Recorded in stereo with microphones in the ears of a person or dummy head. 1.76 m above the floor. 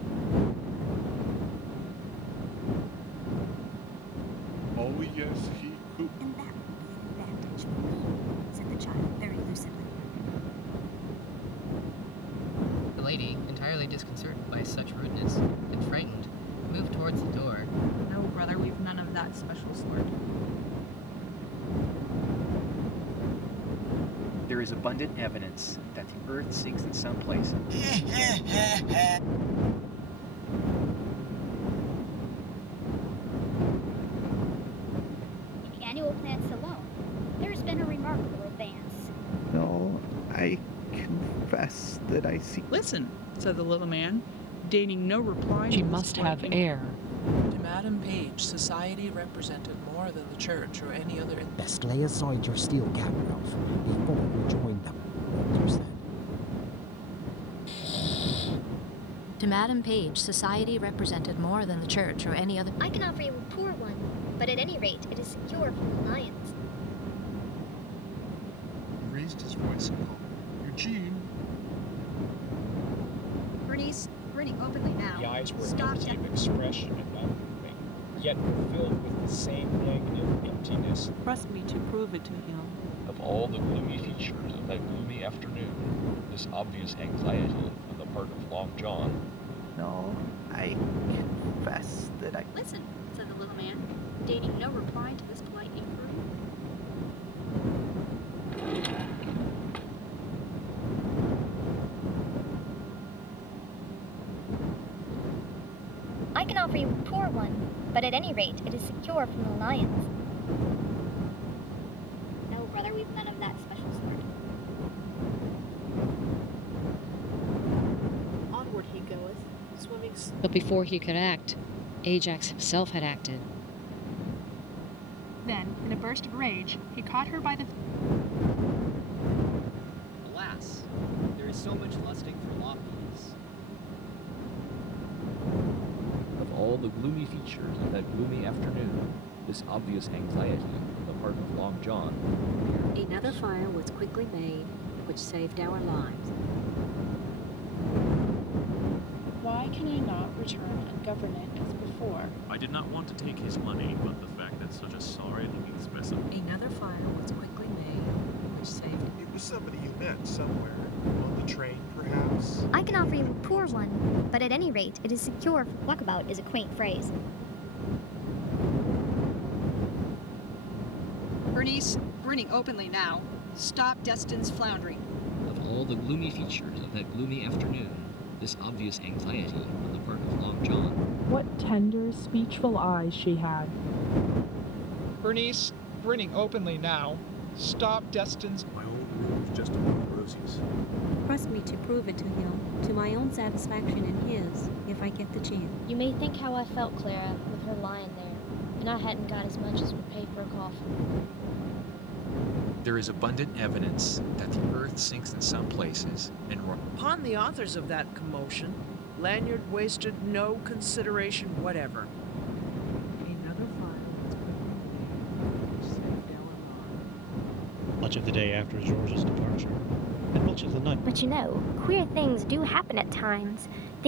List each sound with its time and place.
4.8 s a man speaking: 30° right (ahead or behind)
6.2 s a woman speaking: 55° right (ahead or behind)
13.0 s a man speaking: 70° left (ahead or behind)
18.1 s a woman speaking: 60° left (ahead or behind)
24.5 s a man speaking: 5° left (ahead or behind)
27.7 s laughter: 65° right (ahead or behind)
35.6 s a woman speaking: 5° left (ahead or behind)
39.5 s a man speaking: 40° left (ahead or behind)
42.7 s a woman speaking: 55° left (ahead or behind)
45.7 s a woman speaking: 15° right (ahead or behind)
47.5 s a woman speaking: 85° right
51.6 s a man speaking: 20° left (ahead or behind)
57.7 s snoring: 30° left (ahead or behind)
59.4 s a woman speaking: 60° left (ahead or behind)
62.8 s a woman speaking: 50° left (ahead or behind)
69.0 s a man speaking: 60° right (ahead or behind)
73.7 s a woman speaking: 60° left (ahead or behind)
75.1 s a man speaking: 40° left (ahead or behind)
81.3 s a woman speaking: 30° right (ahead or behind)
83.1 s a man speaking: centre (ahead or behind)
89.8 s a man speaking: 20° right (ahead or behind)
92.5 s a woman speaking: 70° left (ahead or behind)
98.5 s a drawer: 5° left (ahead or behind)
106.3 s a woman speaking: 10° right (ahead or behind)
112.5 s a woman speaking: 35° left (ahead or behind)
118.5 s a woman speaking: 40° right (ahead or behind)
120.4 s a woman speaking: 30° left (ahead or behind)
125.5 s a woman speaking: 20° right (ahead or behind)
130.2 s a man speaking: 80° right
136.4 s a man speaking: 60° right (ahead or behind)
142.9 s a woman speaking: 85° right
149.4 s a woman speaking: 30° left (ahead or behind)
152.5 s a man speaking: 70° left (ahead or behind)
156.3 s a woman speaking: 80° left
159.2 s a man speaking: 50° left (ahead or behind)
162.7 s a woman speaking: 55° left (ahead or behind)
165.9 s a woman speaking: 30° left (ahead or behind)
171.6 s a woman speaking: 65° left (ahead or behind)
175.5 s a man speaking: 50° left (ahead or behind)
181.3 s a woman speaking: 25° left (ahead or behind)
185.2 s a woman speaking: 40° right (ahead or behind)
188.7 s a man speaking: 70° left (ahead or behind)
191.3 s a woman speaking: 45° left (ahead or behind)
195.9 s a woman speaking: 20° left (ahead or behind)
202.8 s a man speaking: 90° right
206.9 s a woman speaking: 50° right (ahead or behind)
213.2 s a woman speaking: 75° left (ahead or behind)
218.0 s a man speaking: 40° right (ahead or behind)
221.1 s a woman speaking: 20° right (ahead or behind)